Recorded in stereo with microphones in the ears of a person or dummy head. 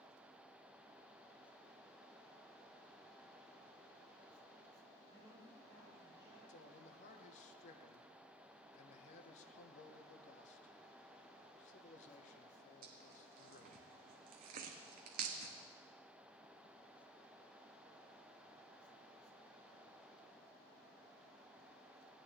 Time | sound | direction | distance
5.1 | a man speaking | 20° right (ahead or behind) | 5.5 m
6.5 | a man speaking | 40° left (ahead or behind) | 1.0 m
12.8 | tearing paper | 55° right (ahead or behind) | 1.1 m